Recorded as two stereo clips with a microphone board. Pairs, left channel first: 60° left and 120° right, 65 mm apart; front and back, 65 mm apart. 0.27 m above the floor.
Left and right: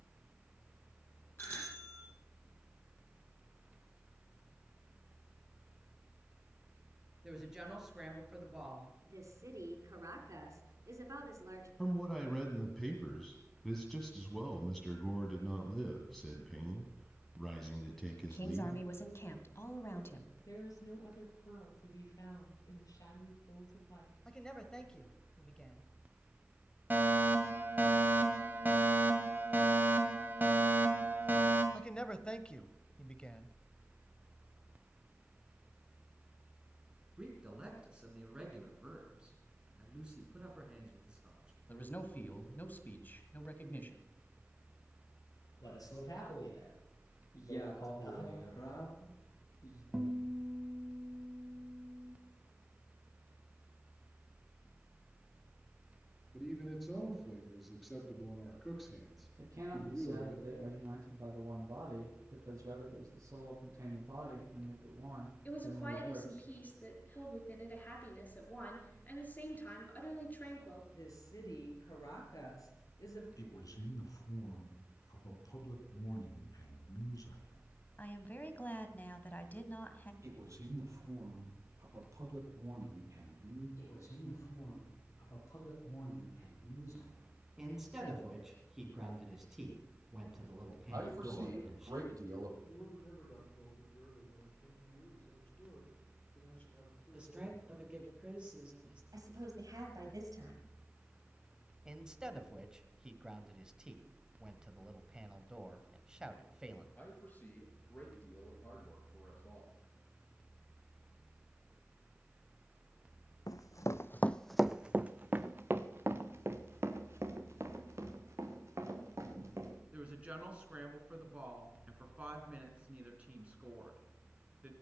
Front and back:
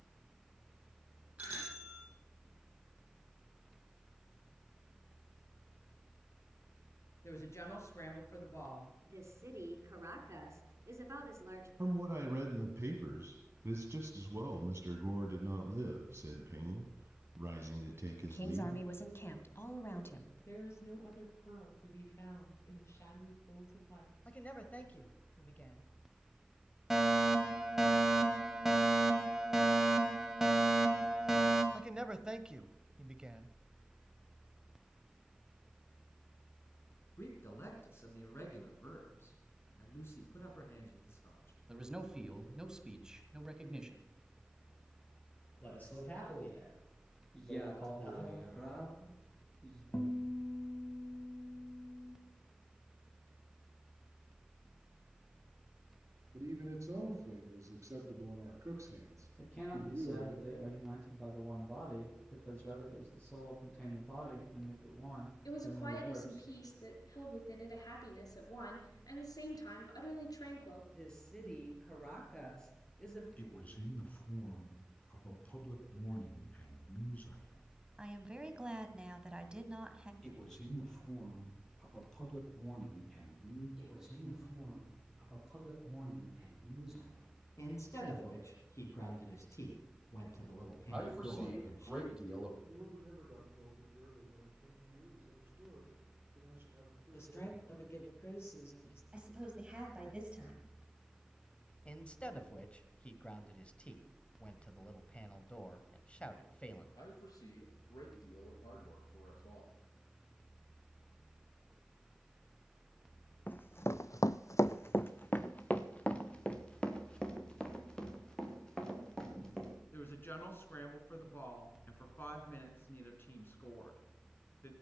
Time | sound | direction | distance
1.4 | a bicycle bell | 110° left | 6.5 m
7.2 | a woman speaking | 40° right | 4.5 m
9.1 | a woman speaking | 145° right | 3 m
11.8 | a man speaking | 145° left | 1.7 m
18.2 | a woman speaking | 30° left | 2 m
20.4 | a woman speaking | 45° left | 6 m
24.2 | a man speaking | 5° right | 1.5 m
26.9 | a fire alarm | 100° right | 2 m
31.7 | a man speaking | 120° left | 1.0 m
37.2 | a man speaking | 50° right | 3.5 m
41.7 | a man speaking | 105° left | 1.6 m
45.6 | a man speaking | 65° left | 6.5 m
47.3 | a man speaking | 85° left | 5 m
49.9 | a guitar | 45° right | 1.9 m
56.3 | a man speaking | 135° left | 4 m
59.4 | a man speaking | 75° right | 7 m
65.5 | a woman speaking | 5° right | 5.5 m
70.9 | a woman speaking | 80° left | 5.5 m
73.4 | a man speaking | 65° left | 4 m
78.0 | a woman speaking | 110° left | 1.8 m
80.2 | a man speaking | 80° right | 7.5 m
83.8 | a man speaking | 100° left | 9.5 m
87.6 | a man speaking | 35° right | 8.5 m
90.9 | a man speaking | 100° right | 7.5 m
92.6 | a man speaking | 120° left | 7 m
97.1 | a woman speaking | 50° right | 5 m
99.1 | a woman speaking | 105° right | 6.5 m
101.8 | a man speaking | 55° right | 1.6 m
107.0 | a man speaking | straight ahead | 5 m
113.5 | running footsteps | 60° left | 0.7 m
119.9 | a woman speaking | 55° right | 3.5 m